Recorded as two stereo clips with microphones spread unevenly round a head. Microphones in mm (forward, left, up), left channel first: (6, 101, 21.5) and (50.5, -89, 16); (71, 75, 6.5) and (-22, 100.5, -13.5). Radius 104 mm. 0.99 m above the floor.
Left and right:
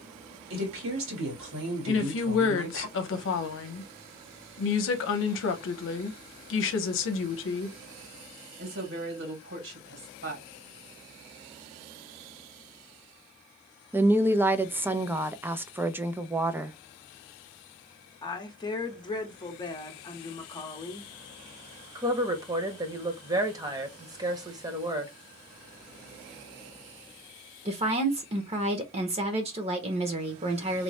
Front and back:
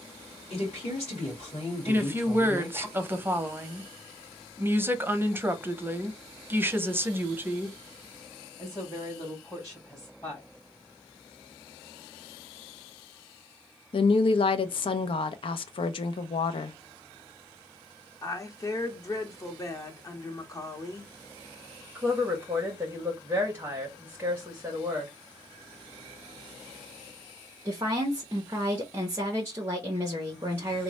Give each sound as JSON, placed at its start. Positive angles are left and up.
{"t": 0.5, "sound": "a woman speaking", "azimuth_deg": -75, "distance_m": 1.9}
{"t": 1.9, "sound": "a woman speaking", "azimuth_deg": 105, "distance_m": 0.8}
{"t": 8.6, "sound": "a woman speaking", "azimuth_deg": -80, "distance_m": 2.0}
{"t": 13.9, "sound": "a woman speaking", "azimuth_deg": 0, "distance_m": 0.5}
{"t": 18.2, "sound": "a woman speaking", "azimuth_deg": 40, "distance_m": 0.9}
{"t": 21.9, "sound": "a woman speaking", "azimuth_deg": -140, "distance_m": 0.8}
{"t": 27.6, "sound": "a woman speaking", "azimuth_deg": -130, "distance_m": 0.6}